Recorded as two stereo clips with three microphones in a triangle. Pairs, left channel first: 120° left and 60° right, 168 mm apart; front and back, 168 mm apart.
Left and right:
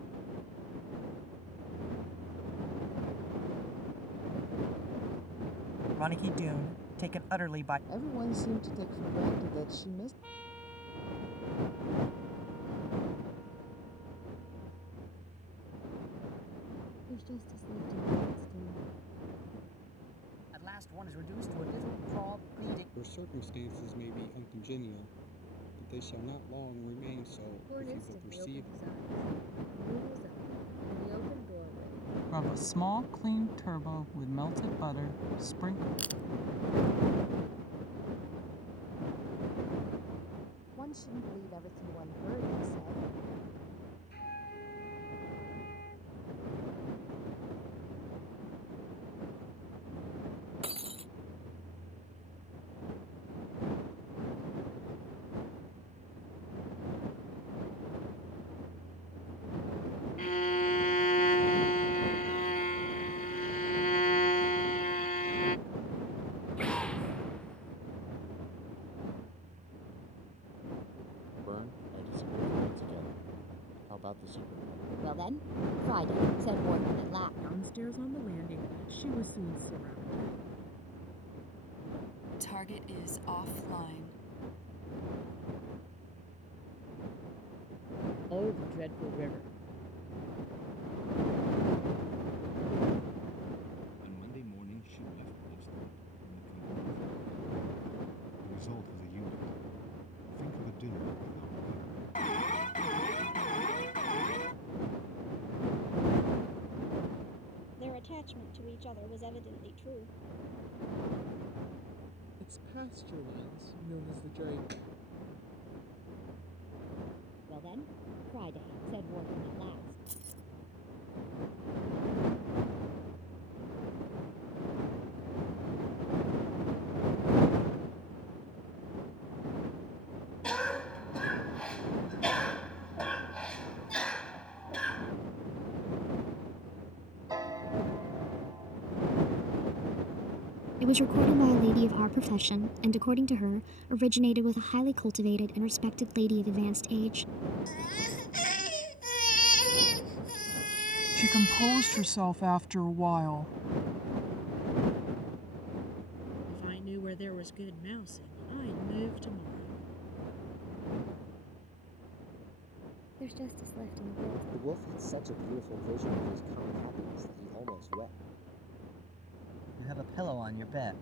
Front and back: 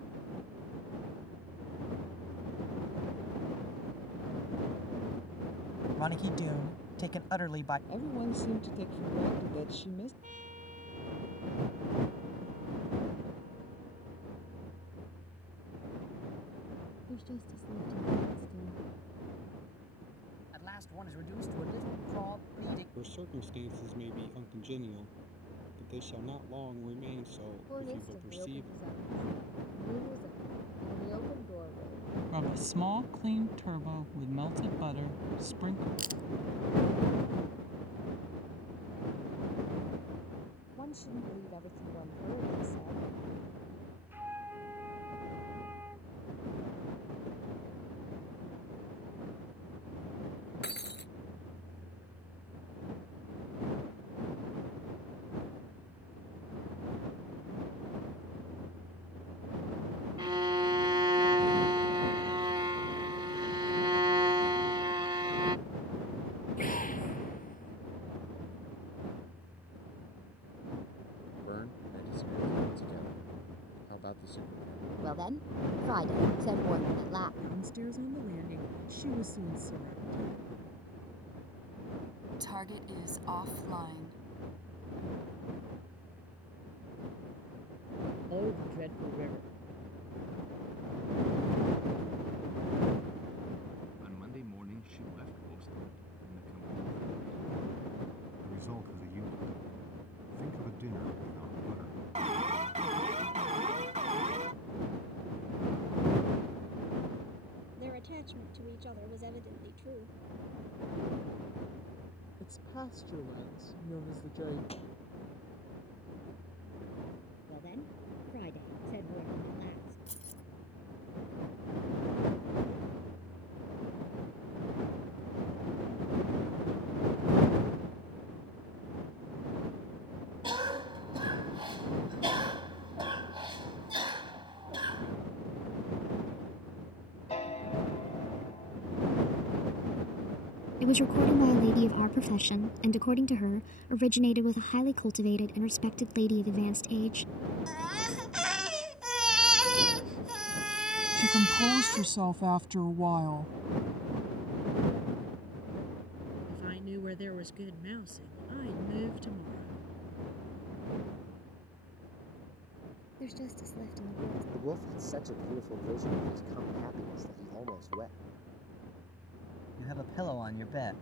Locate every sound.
6.0 s a man speaking: 5° right
7.9 s a woman speaking: 50° left
10.2 s a trumpet: 140° right
17.1 s a woman speaking: 60° left
20.5 s a man speaking: 30° right
22.9 s a man speaking: 135° left
27.7 s a woman speaking: 60° right
32.3 s a woman speaking: straight behind
36.0 s a crack: 160° right
40.8 s a woman speaking: 55° left
44.1 s a flute: 100° left
50.6 s breaking glass: 5° right
60.2 s a violin: 125° left
66.6 s an explosion: 35° left
71.5 s a man speaking: 10° right
75.0 s a woman speaking: 115° right
77.4 s a woman speaking: 160° right
82.4 s a woman speaking: 125° left
88.3 s a man speaking: 150° right
94.0 s a man speaking: 95° left
98.4 s a man speaking: 105° left
102.2 s an alarm: 145° left
107.8 s a woman speaking: 170° left
112.4 s a woman speaking: 70° right
114.7 s a pop: 55° right
117.5 s a woman speaking: straight ahead
120.1 s keys jangling: 30° right
130.4 s a cough: 160° right
137.3 s a piano: 5° right
140.8 s a woman speaking: 25° right
147.7 s a baby crying: 95° left
151.2 s a woman speaking: 140° right
156.5 s a woman speaking: 155° left
163.2 s a woman speaking: 20° left
164.5 s a man speaking: 110° right
167.7 s frying: 125° right
169.8 s a man speaking: 35° right